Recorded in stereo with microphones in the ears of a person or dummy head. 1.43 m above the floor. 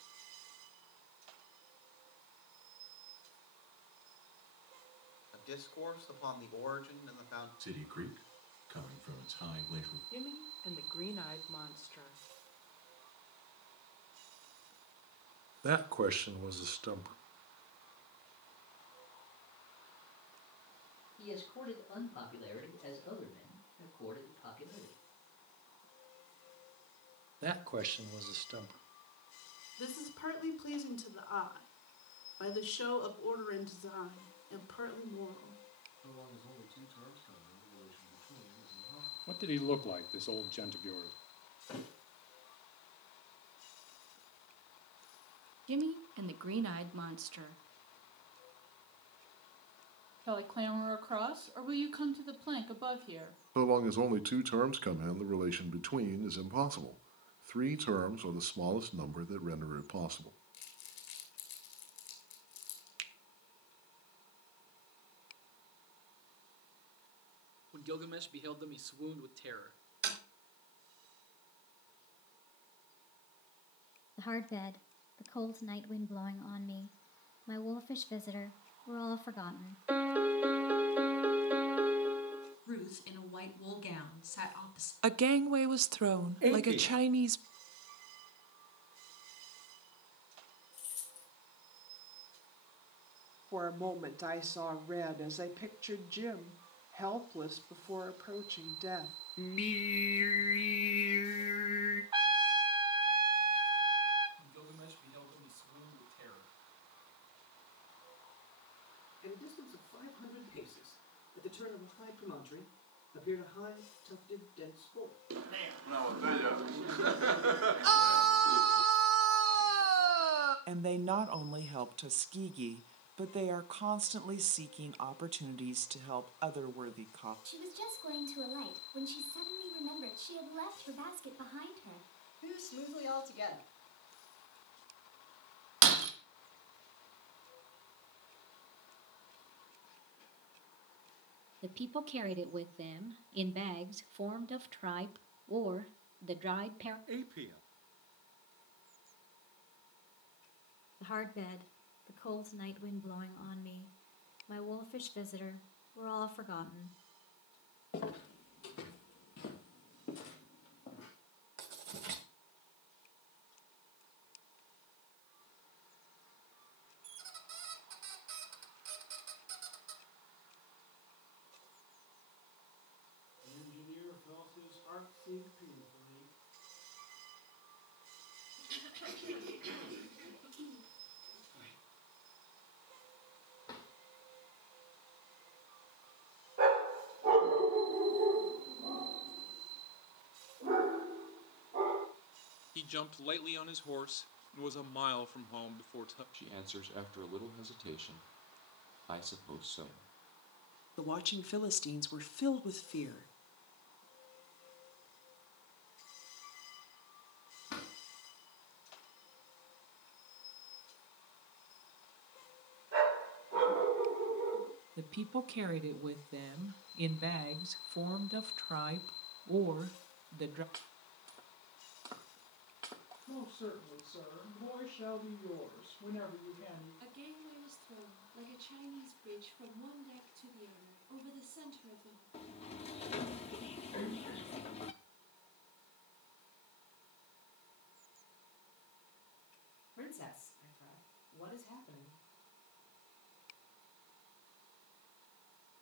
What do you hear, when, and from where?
5.3 s a man speaking: 85° left, 2 m
7.6 s a man speaking: 75° right (ahead or behind), 8.5 m
10.1 s a woman speaking: 15° left (ahead or behind), 1.7 m
15.6 s a man speaking: 50° right (ahead or behind), 0.9 m
21.2 s a man speaking: 40° left (ahead or behind), 8 m
27.4 s a man speaking: 50° right (ahead or behind), 1.3 m
29.8 s a woman speaking: 85° left, 3 m
36.0 s a man speaking: 30° left (ahead or behind), 7.5 m
39.3 s a man speaking: 40° left (ahead or behind), 1.4 m
41.7 s a thud: 30° left (ahead or behind), 6 m
45.7 s a woman speaking: 80° right, 1.3 m
50.3 s a woman speaking: 25° right (ahead or behind), 1.7 m
53.5 s a man speaking: 45° right (ahead or behind), 0.8 m
60.5 s crumpling: 70° left (ahead or behind), 6 m
63.0 s a finger snap: 75° right (ahead or behind), 1.1 m
67.7 s a man speaking: 60° right (ahead or behind), 1.1 m
70.0 s tapping: 60° right (ahead or behind), 5.5 m
74.2 s a woman speaking: 20° left (ahead or behind), 1.1 m
79.9 s a piano: 10° right (ahead or behind), 0.8 m
82.7 s a woman speaking: 85° left, 3.5 m
85.0 s a woman speaking: 85° right, 0.7 m
86.4 s a man speaking: 70° right (ahead or behind), 2 m
90.7 s keys jangling: 40° left (ahead or behind), 6 m
93.5 s a woman speaking: 20° right (ahead or behind), 1.7 m
99.4 s singing: 35° left (ahead or behind), 1.6 m
102.1 s a trumpet: 25° right (ahead or behind), 0.9 m
104.4 s a man speaking: 70° right (ahead or behind), 5.5 m
109.2 s a man speaking: 35° left (ahead or behind), 10 m
115.3 s laughter: 75° right (ahead or behind), 1.0 m
117.8 s a scream: 75° right (ahead or behind), 0.7 m
120.7 s a woman speaking: 30° right (ahead or behind), 0.6 m
127.5 s a woman speaking: 80° right, 3.5 m
132.4 s a woman speaking: 75° left (ahead or behind), 3 m
135.8 s breaking glass: 65° right (ahead or behind), 1.6 m
141.6 s a woman speaking: 40° right (ahead or behind), 1.1 m
147.1 s a man speaking: 70° right (ahead or behind), 0.9 m
151.0 s a woman speaking: 50° left (ahead or behind), 1.4 m
157.9 s footsteps: 50° left (ahead or behind), 2 m; by 161.1 s 40° left (ahead or behind), 3.5 m
161.6 s writing: 50° right (ahead or behind), 1.8 m
167.0 s a squeak: 70° right (ahead or behind), 1.5 m
173.4 s a man speaking: 60° left (ahead or behind), 5.5 m
178.6 s throat clearing: 55° right (ahead or behind), 8 m
183.7 s a drawer: 25° left (ahead or behind), 3.5 m
186.6 s a dog barking: 50° right (ahead or behind), 2.0 m
192.8 s a man speaking: 40° left (ahead or behind), 0.8 m
196.3 s a man speaking: 30° right (ahead or behind), 1.5 m
201.0 s a woman speaking: 85° left, 1.3 m
207.7 s a drawer: 65° left (ahead or behind), 3.5 m
212.9 s a dog barking: 65° right (ahead or behind), 7.5 m
215.0 s a woman speaking: 65° right (ahead or behind), 1.1 m
220.7 s chopping: 25° right (ahead or behind), 1.5 m
223.3 s a woman speaking: 45° left (ahead or behind), 8 m
227.0 s a woman speaking: 55° right (ahead or behind), 8.5 m
232.3 s a sliding door: 35° left (ahead or behind), 0.7 m
233.9 s a man speaking: 20° left (ahead or behind), 6 m
240.0 s a man speaking: 65° left (ahead or behind), 10 m